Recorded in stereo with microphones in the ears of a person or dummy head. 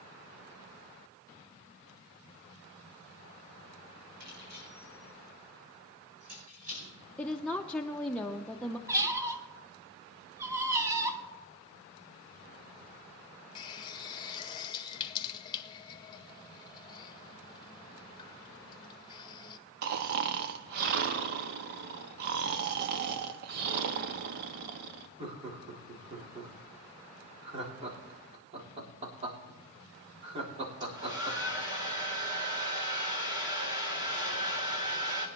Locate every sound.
4.2 s keys jangling: 65° right (ahead or behind), 6 m; by 7.0 s 40° right (ahead or behind), 5 m
7.2 s a woman speaking: 5° left (ahead or behind), 0.5 m
8.9 s a squeak: 15° right (ahead or behind), 0.8 m
13.6 s a running tap: 20° left (ahead or behind), 0.7 m
19.8 s snoring: 50° right (ahead or behind), 0.6 m
25.2 s laughter: 30° right (ahead or behind), 3.5 m
30.8 s a hair dryer: 15° right (ahead or behind), 2 m